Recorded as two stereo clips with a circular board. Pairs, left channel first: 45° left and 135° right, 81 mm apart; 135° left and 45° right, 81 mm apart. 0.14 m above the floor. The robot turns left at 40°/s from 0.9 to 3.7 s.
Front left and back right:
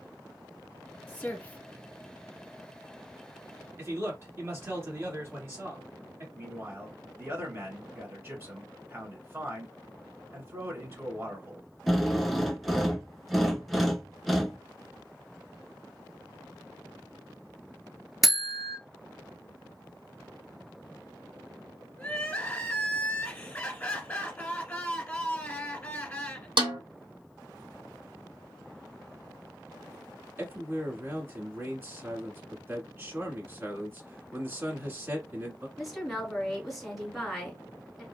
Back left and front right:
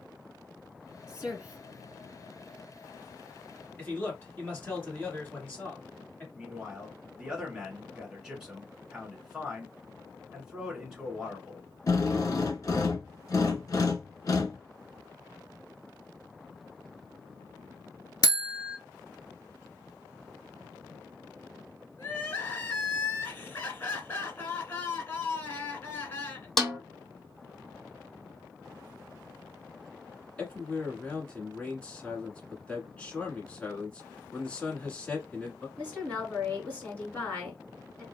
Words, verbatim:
Surf. If he looked, he must tell to the others what he saw. Meanwhile, the other men gather gypsum, pound it fine, and throw it into a water hole. Everywhere around him reigns silence, but that charming silence when the sun has set in it. Mister Melbury was standing by,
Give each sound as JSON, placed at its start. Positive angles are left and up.
{"t": 1.1, "sound": "a woman speaking", "azimuth_deg": 20, "distance_m": 1.6}
{"t": 3.8, "sound": "a man speaking", "azimuth_deg": -170, "distance_m": 1.8}
{"t": 6.3, "sound": "a man speaking", "azimuth_deg": -125, "distance_m": 1.6}
{"t": 11.9, "sound": "a drill", "azimuth_deg": 135, "distance_m": 0.6}
{"t": 18.2, "sound": "a buzzer", "azimuth_deg": 140, "distance_m": 0.8}
{"t": 22.0, "sound": "crying", "azimuth_deg": 100, "distance_m": 1.5}
{"t": 26.6, "sound": "a snare drum", "azimuth_deg": -135, "distance_m": 1.9}
{"t": 30.4, "sound": "a man speaking", "azimuth_deg": -165, "distance_m": 1.2}
{"t": 35.8, "sound": "a woman speaking", "azimuth_deg": 135, "distance_m": 1.6}